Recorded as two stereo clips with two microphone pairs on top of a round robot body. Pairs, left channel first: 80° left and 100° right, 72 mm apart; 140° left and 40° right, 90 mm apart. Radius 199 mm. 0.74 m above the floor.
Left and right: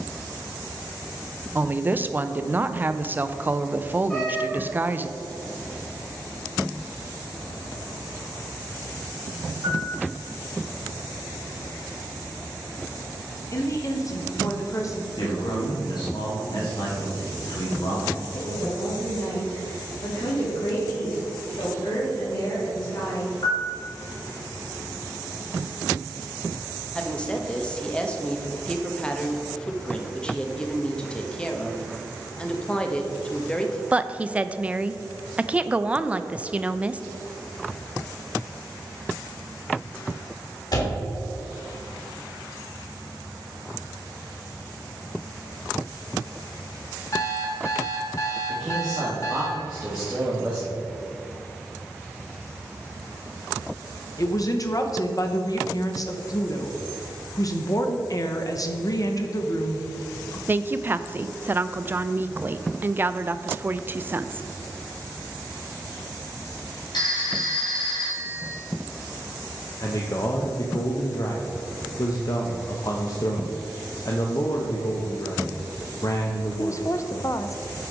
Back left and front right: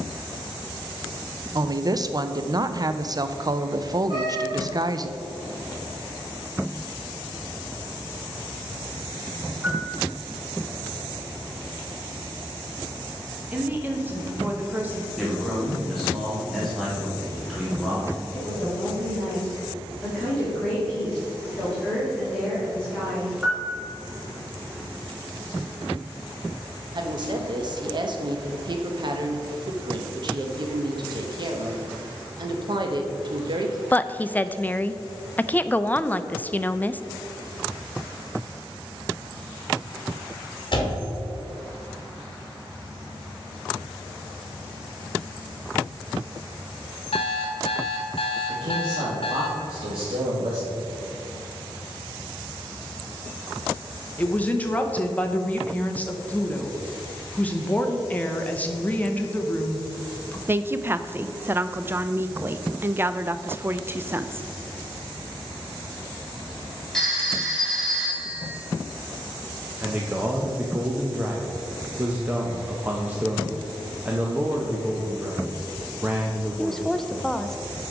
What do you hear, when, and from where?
1.6 s a woman speaking: 70° right, 0.7 m
4.1 s a cat meowing: 5° left, 1.0 m
9.6 s a piano: 105° right, 2.5 m
13.5 s a woman speaking: 35° left, 1.2 m
15.2 s a man speaking: 55° left, 2 m
18.3 s a woman speaking: 65° left, 3 m
23.4 s a piano: 45° left, 2.5 m
26.9 s a woman speaking: straight ahead, 1.0 m
33.9 s a woman speaking: 160° right, 0.5 m
40.7 s a door slam: 110° left, 1.9 m
47.1 s an alarm clock: 130° left, 0.9 m
48.5 s a man speaking: 35° right, 2 m
54.2 s a woman speaking: 90° left, 1.1 m
60.5 s a woman speaking: 105° right, 0.6 m
66.9 s a phone ringing: 55° left, 2 m
69.8 s a man speaking: 40° left, 0.9 m
76.6 s a woman speaking: 80° left, 0.7 m